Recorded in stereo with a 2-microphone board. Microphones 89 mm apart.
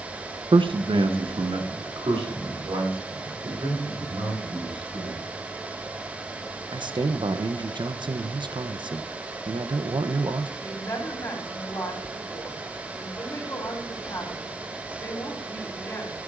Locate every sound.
0.5 s a man speaking: 65° right (ahead or behind), 0.6 m; by 5.2 s 85° right, 6 m
6.7 s a man speaking: 60° right (ahead or behind), 0.6 m
10.6 s a woman speaking: 35° left (ahead or behind), 3 m